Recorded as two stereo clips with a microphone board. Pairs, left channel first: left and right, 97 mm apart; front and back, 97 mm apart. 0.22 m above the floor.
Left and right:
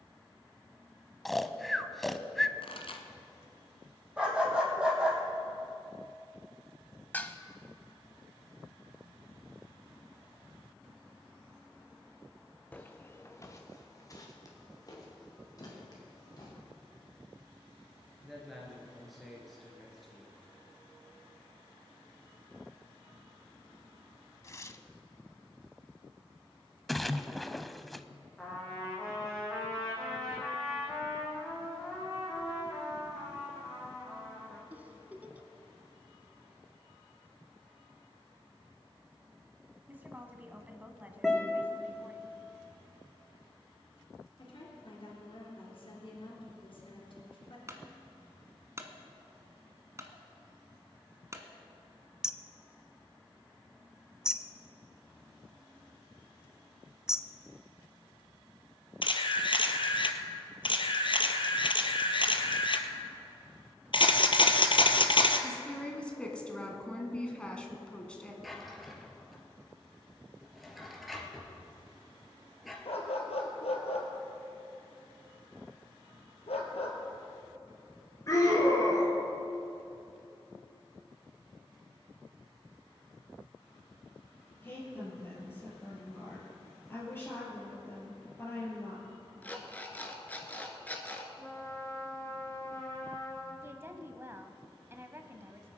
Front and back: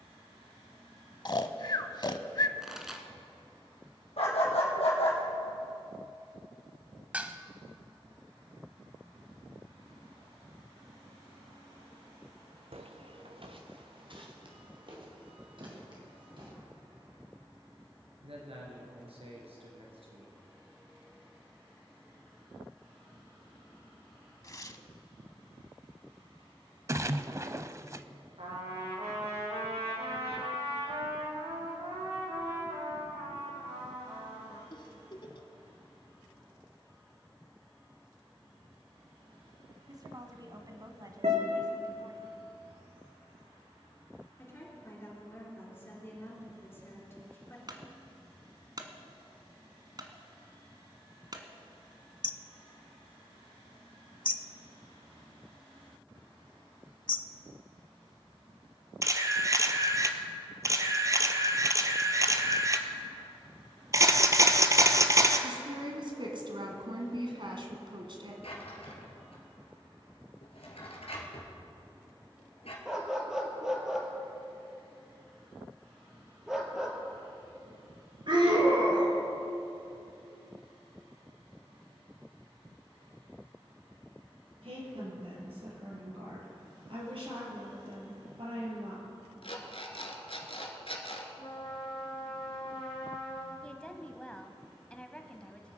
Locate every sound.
1.2 s snoring: 5° left, 0.6 m
2.6 s a pop: 95° left, 1.3 m
4.2 s a dog barking: 10° right, 4 m
7.1 s dishes clattering: 125° left, 0.8 m
12.7 s footsteps: 165° left, 1.0 m; by 16.5 s 140° left, 6 m
18.2 s a man speaking: straight behind, 3 m
24.4 s tearing paper: 40° left, 0.7 m
26.9 s a splash: straight behind, 0.5 m
28.4 s a trumpet: 170° left, 4 m
34.7 s a giggle: 20° right, 1.0 m
39.9 s a woman speaking: 155° right, 1.5 m
41.2 s a guitar: 175° left, 3 m
44.4 s a woman speaking: 65° left, 3.5 m
47.7 s a clunk: 145° right, 1.3 m
52.2 s hammering: 10° right, 0.6 m
59.0 s a camera shutter: 120° left, 1.0 m
65.4 s a woman speaking: 165° left, 2 m
68.4 s a drawer: straight ahead, 2.5 m
72.8 s a dog barking: 95° left, 2.5 m
78.3 s a scream: 145° left, 4 m
84.6 s a woman speaking: 155° left, 6 m
89.4 s an alarm clock: 15° left, 1.6 m
91.4 s a trumpet: 30° left, 3 m
93.6 s a woman speaking: 65° right, 1.0 m